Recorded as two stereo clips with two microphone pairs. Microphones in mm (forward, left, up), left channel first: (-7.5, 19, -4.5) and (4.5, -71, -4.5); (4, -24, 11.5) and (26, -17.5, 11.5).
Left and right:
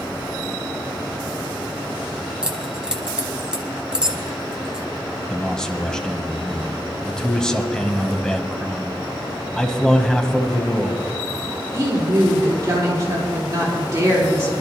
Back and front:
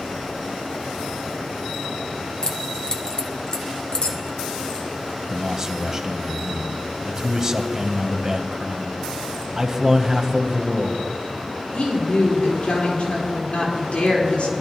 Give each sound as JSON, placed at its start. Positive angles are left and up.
{"t": 2.4, "sound": "keys jangling", "azimuth_deg": -155, "distance_m": 1.2}
{"t": 5.3, "sound": "a man speaking", "azimuth_deg": 20, "distance_m": 1.2}
{"t": 11.7, "sound": "a woman speaking", "azimuth_deg": -140, "distance_m": 5.5}